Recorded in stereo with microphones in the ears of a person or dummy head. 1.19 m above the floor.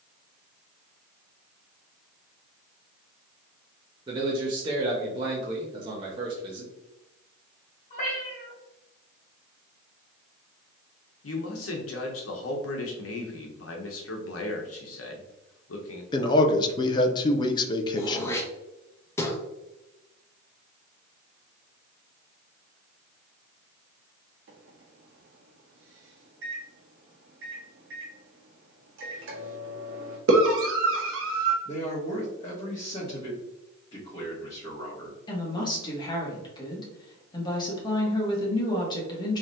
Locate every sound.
4.1 s a man speaking: 25° right (ahead or behind), 0.7 m
7.9 s a cat meowing: 40° left (ahead or behind), 2.0 m
11.2 s a man speaking: 85° left, 1.0 m
16.1 s a man speaking: 25° left (ahead or behind), 0.5 m
18.0 s throat clearing: 15° left (ahead or behind), 0.8 m
24.5 s a microwave: 75° right (ahead or behind), 1.2 m
30.3 s a scream: 70° right (ahead or behind), 1.0 m
31.6 s a man speaking: 25° left (ahead or behind), 1.7 m
35.3 s a woman speaking: 25° left (ahead or behind), 1.5 m